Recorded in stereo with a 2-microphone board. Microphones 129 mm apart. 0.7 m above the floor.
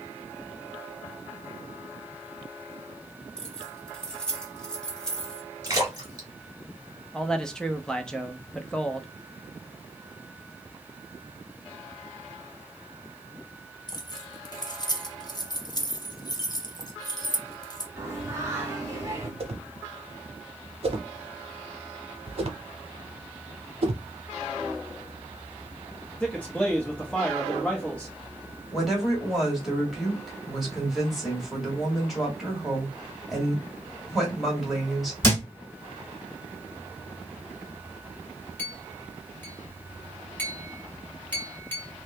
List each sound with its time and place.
3.4 s keys jangling: 5° left (ahead or behind), 1.2 m
5.6 s a splash: 30° right (ahead or behind), 1.6 m
7.1 s a man speaking: 5° left (ahead or behind), 0.5 m
13.9 s keys jangling: 35° left (ahead or behind), 0.5 m
18.0 s singing: 20° right (ahead or behind), 1.3 m
19.4 s a whoosh: 50° right (ahead or behind), 0.7 m
26.2 s a man speaking: 10° left (ahead or behind), 1.0 m
28.7 s a woman speaking: centre (ahead or behind), 1.7 m
35.2 s a thud: 20° left (ahead or behind), 1.7 m
38.6 s a clink: 15° left (ahead or behind), 1.6 m